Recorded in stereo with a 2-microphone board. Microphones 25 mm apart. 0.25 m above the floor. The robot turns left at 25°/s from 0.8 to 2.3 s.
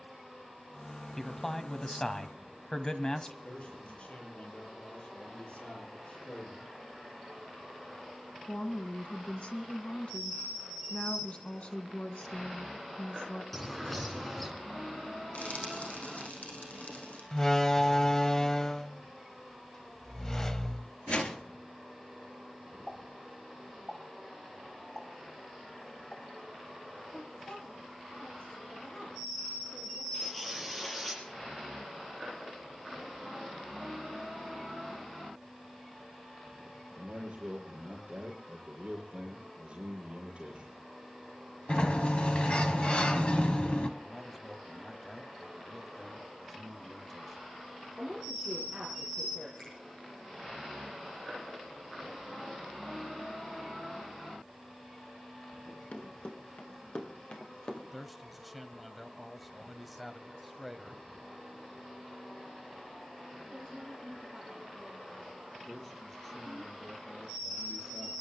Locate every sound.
1.2 s a man speaking: 10° left (ahead or behind), 1.4 m; by 3.3 s 30° left (ahead or behind), 1.4 m
3.4 s a man speaking: 70° left (ahead or behind), 7 m
8.5 s a woman speaking: 60° left (ahead or behind), 2.5 m
13.5 s a bird: 10° left (ahead or behind), 3 m
15.3 s frying: 75° left (ahead or behind), 4 m
17.3 s a door slam: 20° left (ahead or behind), 0.6 m
21.1 s a whoosh: 65° left (ahead or behind), 3 m
22.9 s a pop: 10° left (ahead or behind), 2.5 m
27.1 s a woman speaking: 70° left (ahead or behind), 5 m
30.1 s tearing paper: 10° left (ahead or behind), 6 m
37.0 s a man speaking: 45° right (ahead or behind), 5.5 m
41.7 s a sliding door: 50° left (ahead or behind), 1.5 m
44.0 s a man speaking: 10° left (ahead or behind), 1.9 m
48.0 s a woman speaking: 10° right (ahead or behind), 5.5 m
49.6 s a finger snap: 45° left (ahead or behind), 9.5 m
55.7 s running footsteps: 70° left (ahead or behind), 3 m; by 57.8 s 45° left (ahead or behind), 2.5 m
57.9 s a man speaking: centre (ahead or behind), 1.2 m
63.5 s a woman speaking: 20° right (ahead or behind), 7.5 m
65.7 s a man speaking: 15° left (ahead or behind), 5 m